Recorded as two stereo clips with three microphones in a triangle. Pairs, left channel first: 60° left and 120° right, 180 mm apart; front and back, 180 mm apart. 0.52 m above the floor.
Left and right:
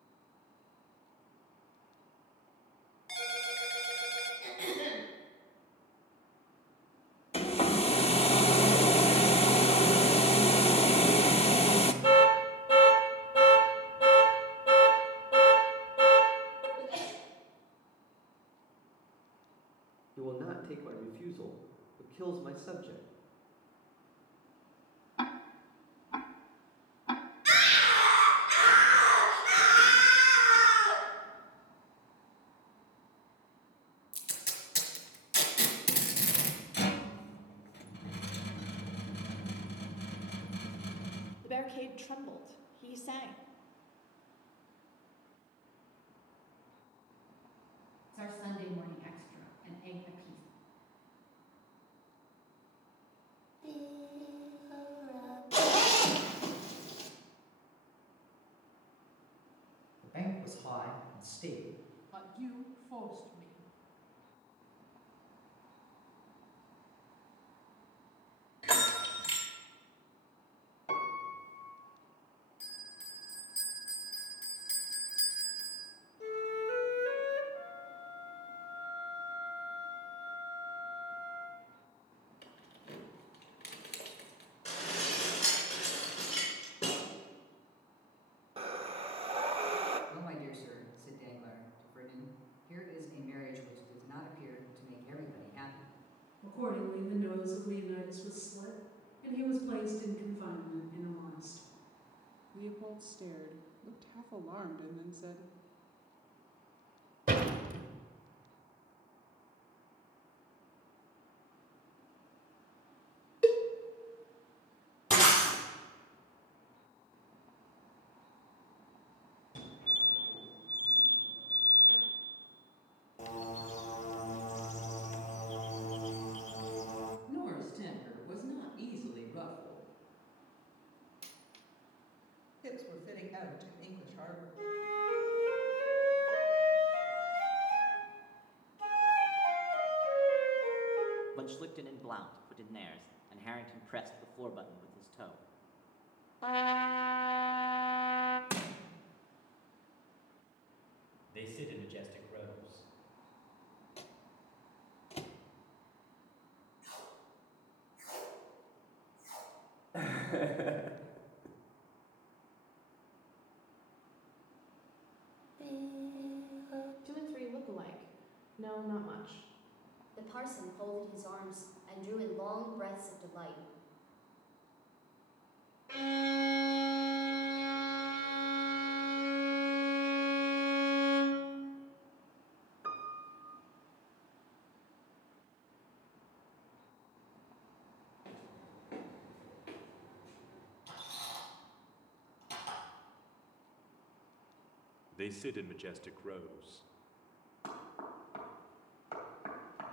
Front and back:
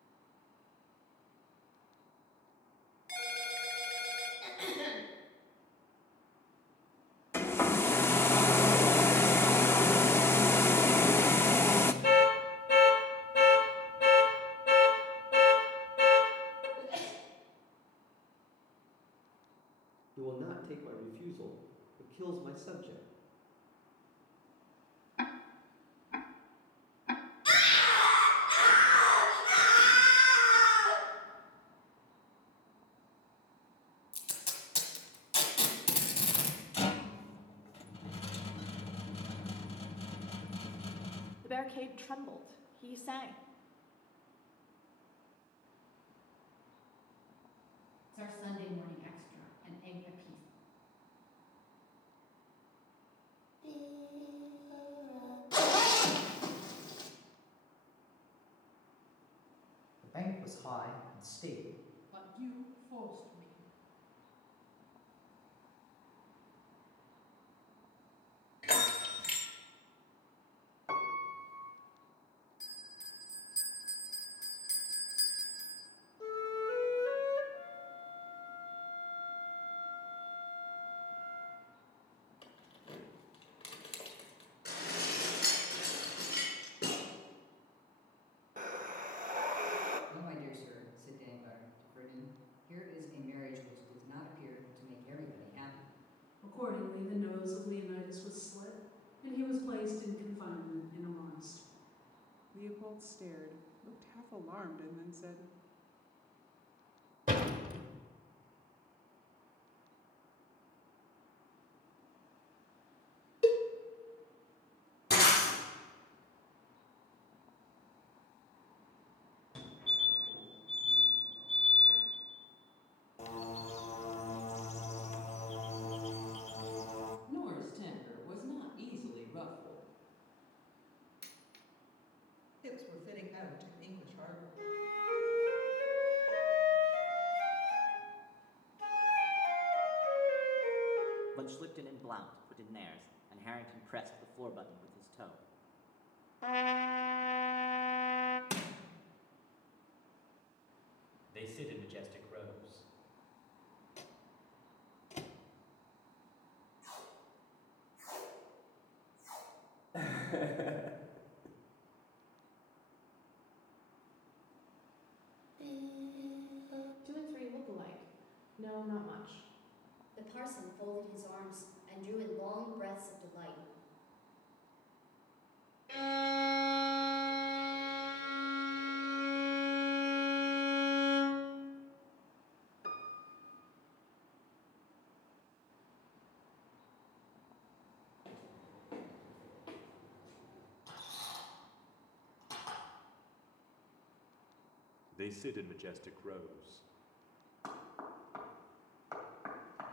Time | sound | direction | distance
3.1 | a ringtone | 10° right | 2.5 m
4.4 | throat clearing | 95° left | 3 m
7.3 | a hair dryer | 65° left | 0.6 m
12.0 | an alarm | 5° left | 1.7 m
16.8 | a sneeze | 170° right | 1.8 m
20.2 | a man speaking | 165° left | 1.3 m
25.2 | ticking | 5° left | 0.7 m
27.4 | a scream | 60° left | 5 m
34.1 | tape being pulled | 55° left | 1.7 m
36.7 | a rattle | 55° left | 0.7 m
41.4 | a woman speaking | 80° left | 0.9 m
48.1 | a woman speaking | 35° left | 4 m
53.6 | singing | 30° right | 1.7 m
55.5 | a zipper | 45° left | 1.3 m
60.0 | a man speaking | 65° left | 3.5 m
62.1 | a woman speaking | 150° left | 3 m
68.6 | a bell | 10° left | 2 m
70.9 | a piano | 105° left | 1.4 m
72.6 | a bell | 110° left | 3.5 m
76.2 | a flute | 65° left | 1.1 m
77.5 | a flute | 45° left | 5.5 m
82.4 | keys jangling | 55° left | 1.5 m
84.7 | dishes clattering | 10° left | 4 m
88.6 | breathing | 165° right | 0.8 m
90.1 | a man speaking | 140° left | 4 m
96.4 | a woman speaking | 65° left | 5 m
102.5 | a woman speaking | 125° right | 0.9 m
107.3 | a door slam | 150° right | 1.3 m
113.4 | a cowbell | 15° right | 1.5 m
115.1 | breaking glass | 15° left | 5 m
119.5 | a fire alarm | 85° left | 4 m
123.2 | a bird | 35° left | 0.6 m
127.3 | a woman speaking | 55° left | 3.5 m
131.2 | a dropped coin | 170° right | 0.8 m
132.6 | a woman speaking | 175° left | 2.5 m
134.6 | a flute | 170° right | 3 m
141.3 | a man speaking | 130° left | 0.7 m
146.4 | a trumpet | 15° left | 0.5 m
148.5 | crushing | 170° left | 1.1 m
151.3 | a man speaking | 90° left | 2.5 m
154.0 | a microwave | 25° left | 0.6 m
156.8 | tape being pulled | 75° left | 3.5 m
159.9 | laughter | 5° right | 1.0 m
165.6 | singing | 165° left | 0.7 m
167.0 | a woman speaking | 155° left | 1.3 m
170.2 | a woman speaking | straight ahead | 2.5 m
175.9 | a violin | 170° left | 2.5 m
182.8 | a piano | 165° left | 1.4 m
188.2 | footsteps | 55° left | 4.5 m
190.9 | a squeak | 70° left | 4 m
195.1 | a man speaking | 150° left | 0.6 m
197.6 | knocking | 110° left | 2.5 m